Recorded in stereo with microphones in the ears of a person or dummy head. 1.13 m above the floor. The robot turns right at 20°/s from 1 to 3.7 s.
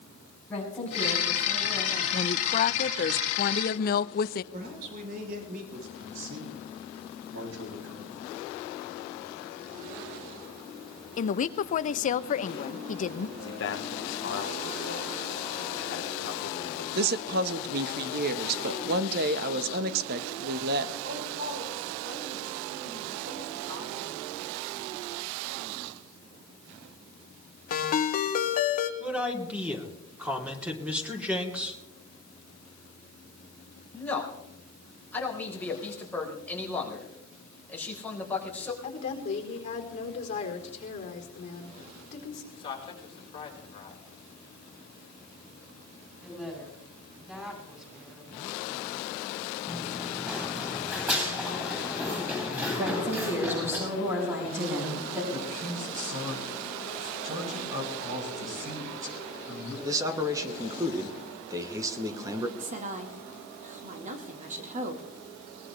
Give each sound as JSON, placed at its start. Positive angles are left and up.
{"t": 0.5, "sound": "a woman speaking", "side_deg": 5, "distance_m": 10.0}
{"t": 2.1, "sound": "a woman speaking", "azimuth_deg": 50, "distance_m": 0.6}
{"t": 4.5, "sound": "a man speaking", "side_deg": -45, "distance_m": 4.0}
{"t": 6.0, "sound": "a man speaking", "side_deg": -80, "distance_m": 8.0}
{"t": 11.2, "sound": "a woman speaking", "side_deg": 40, "distance_m": 0.6}
{"t": 13.4, "sound": "a man speaking", "side_deg": 60, "distance_m": 1.1}
{"t": 16.9, "sound": "a woman speaking", "side_deg": -55, "distance_m": 1.2}
{"t": 21.0, "sound": "a woman speaking", "side_deg": -65, "distance_m": 5.0}
{"t": 27.7, "sound": "a ringtone", "side_deg": 45, "distance_m": 1.1}
{"t": 29.0, "sound": "a man speaking", "side_deg": -5, "distance_m": 3.0}
{"t": 33.9, "sound": "a man speaking", "side_deg": 10, "distance_m": 4.0}
{"t": 38.8, "sound": "a woman speaking", "side_deg": 35, "distance_m": 3.5}
{"t": 42.5, "sound": "a man speaking", "side_deg": 30, "distance_m": 4.5}
{"t": 46.2, "sound": "a woman speaking", "side_deg": -5, "distance_m": 7.5}
{"t": 49.7, "sound": "running footsteps", "side_deg": -5, "distance_m": 7.0}
{"t": 52.8, "sound": "a woman speaking", "side_deg": -20, "distance_m": 8.5}
{"t": 55.3, "sound": "a man speaking", "side_deg": -45, "distance_m": 8.0}
{"t": 59.8, "sound": "a man speaking", "side_deg": -15, "distance_m": 1.1}
{"t": 62.6, "sound": "a woman speaking", "side_deg": -40, "distance_m": 1.6}